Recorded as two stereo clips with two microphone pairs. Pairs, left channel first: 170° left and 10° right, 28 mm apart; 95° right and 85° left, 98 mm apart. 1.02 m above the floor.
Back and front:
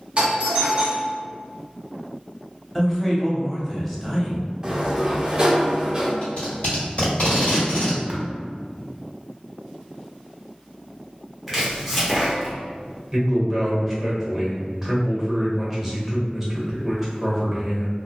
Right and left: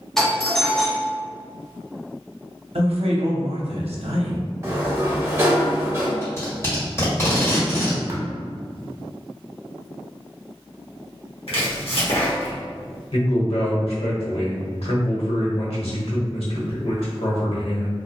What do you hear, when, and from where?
0.2 s a doorbell: 15° right, 0.6 m
2.8 s a man speaking: 85° left, 0.6 m
4.6 s a sliding door: 35° left, 0.6 m
6.2 s tape being pulled: 155° right, 1.4 m
8.1 s tapping: 25° left, 0.6 m
11.5 s chopping: 105° right, 1.0 m
13.1 s a man speaking: 95° right, 1.1 m